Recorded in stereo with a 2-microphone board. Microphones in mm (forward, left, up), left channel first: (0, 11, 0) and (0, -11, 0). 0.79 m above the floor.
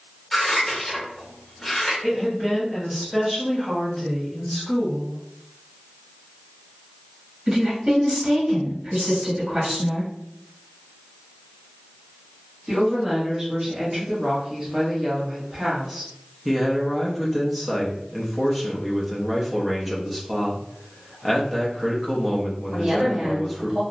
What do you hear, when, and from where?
0.3 s scissors: 20° left (ahead or behind), 1.1 m
2.0 s a woman speaking: 10° left (ahead or behind), 1.1 m
7.5 s a woman speaking: 45° right (ahead or behind), 1.7 m
12.7 s a woman speaking: 25° right (ahead or behind), 1.0 m
16.4 s a man speaking: 5° right (ahead or behind), 0.5 m
22.7 s a woman speaking: 45° right (ahead or behind), 1.5 m